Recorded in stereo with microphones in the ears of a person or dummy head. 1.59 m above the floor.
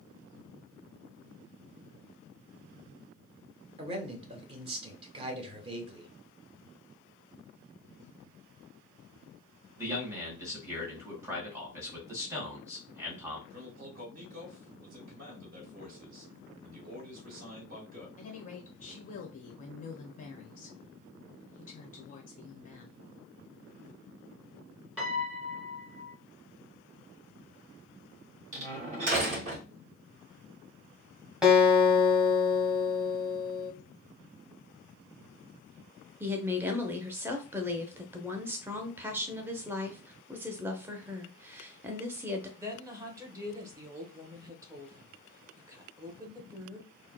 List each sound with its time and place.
3.8 s a man speaking: 30° right (ahead or behind), 1.1 m
9.8 s a man speaking: 15° right (ahead or behind), 1.5 m
13.5 s a man speaking: 45° right (ahead or behind), 2 m
18.2 s a woman speaking: 40° left (ahead or behind), 1.0 m
25.0 s a piano: centre (ahead or behind), 1.4 m
28.5 s a door slam: 40° right (ahead or behind), 1.8 m
31.4 s a guitar: centre (ahead or behind), 1.0 m
36.2 s a woman speaking: 10° right (ahead or behind), 0.7 m
42.6 s a woman speaking: 15° right (ahead or behind), 1.0 m